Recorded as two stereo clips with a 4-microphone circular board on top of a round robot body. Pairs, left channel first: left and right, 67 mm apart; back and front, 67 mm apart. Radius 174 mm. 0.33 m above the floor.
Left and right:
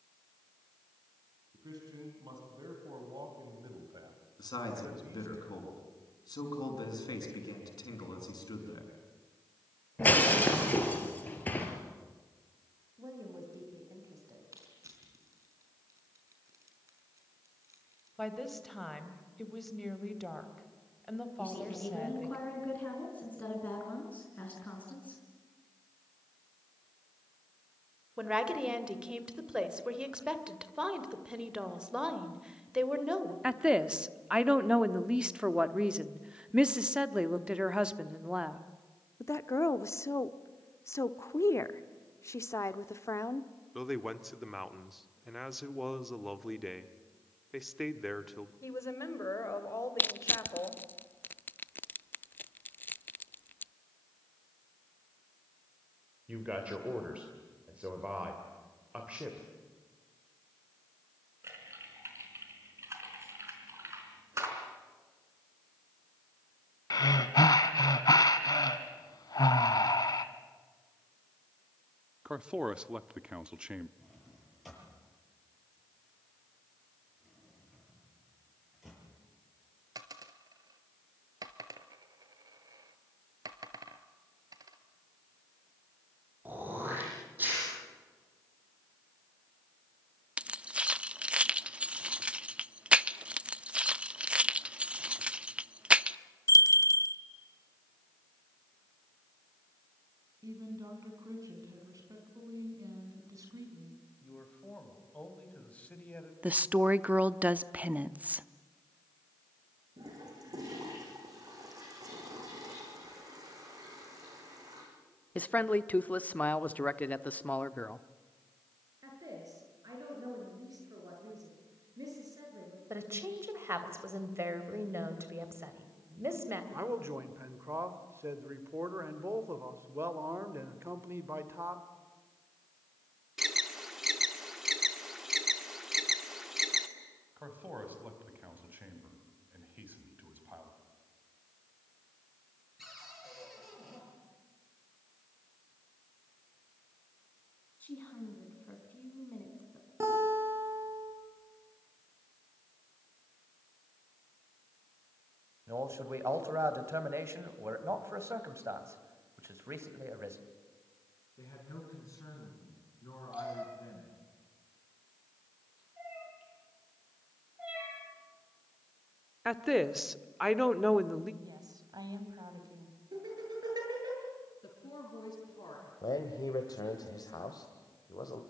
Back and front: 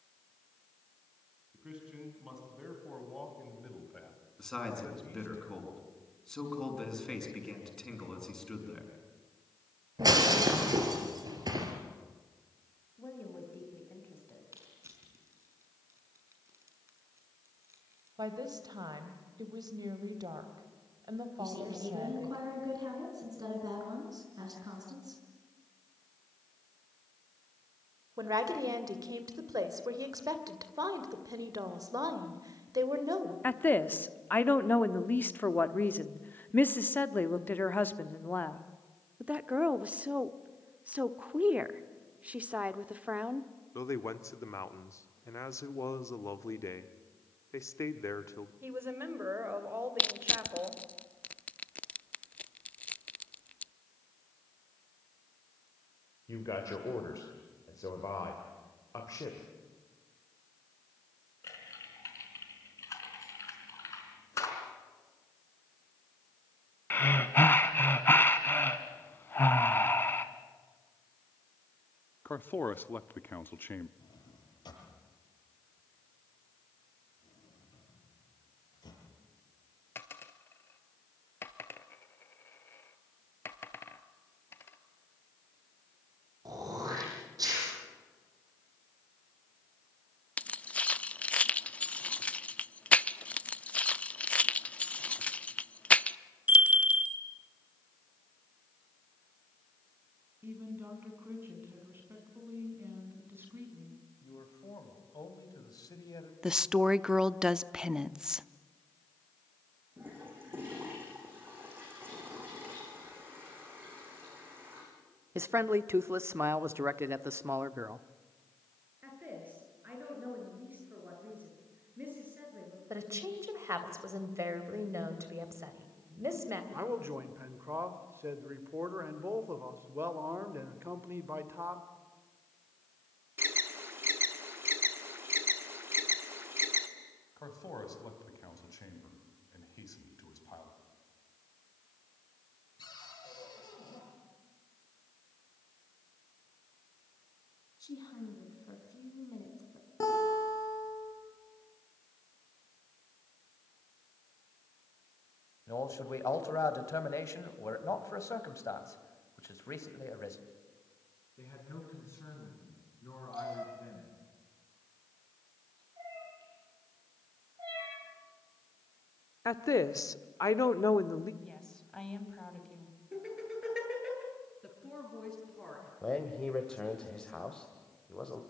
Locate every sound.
1.5 s a man speaking: 75° right, 5 m; by 5.4 s 130° right, 3 m
4.4 s a man speaking: 100° left, 6 m
10.0 s breaking glass: 25° left, 3 m
13.0 s a woman speaking: 125° right, 4 m
14.5 s crushing: 45° right, 5 m
18.2 s a woman speaking: 5° left, 2.5 m
21.4 s a woman speaking: 25° left, 5 m
28.2 s a woman speaking: 15° right, 2 m
33.4 s a woman speaking: 150° right, 1.4 m
39.2 s a woman speaking: 65° left, 1.2 m
43.8 s a man speaking: 175° right, 1.5 m
48.6 s a woman speaking: 50° left, 2.5 m
50.0 s crushing: 125° left, 0.5 m
56.3 s a man speaking: 160° right, 2.5 m
61.4 s typing on a keyboard: 135° right, 4.5 m
66.9 s breathing: 120° left, 1.0 m
72.2 s a man speaking: 155° right, 0.9 m
74.0 s a drawer: 175° right, 8 m
80.0 s a dropped coin: 120° right, 0.6 m
86.5 s throat clearing: 25° right, 9 m
90.4 s keys jangling: 140° right, 0.7 m
96.5 s a bell: 65° left, 1.4 m
100.4 s a woman speaking: 55° right, 6 m
104.2 s a man speaking: 160° left, 4 m
106.4 s a woman speaking: 65° right, 0.9 m
110.0 s a toilet flushing: 60° right, 8 m
115.3 s a man speaking: 35° left, 1.0 m
119.0 s a woman speaking: 60° right, 8 m
122.9 s a woman speaking: 40° right, 3 m
126.7 s a man speaking: 45° right, 2 m
133.4 s an alarm: 10° right, 2.5 m
137.4 s a man speaking: 150° right, 4 m
142.8 s a cupboard door: 175° right, 7.5 m
147.8 s a woman speaking: 155° left, 4.5 m
150.0 s a guitar: 140° right, 7.5 m
155.7 s a man speaking: 135° right, 2.5 m
161.4 s a man speaking: 130° left, 5.5 m
163.3 s a cat meowing: 15° right, 9 m
169.4 s a woman speaking: 175° right, 1.3 m
171.4 s a woman speaking: 100° right, 3.5 m
173.1 s laughter: 80° right, 9.5 m
174.6 s a woman speaking: 95° left, 5 m
176.0 s a man speaking: 100° left, 2 m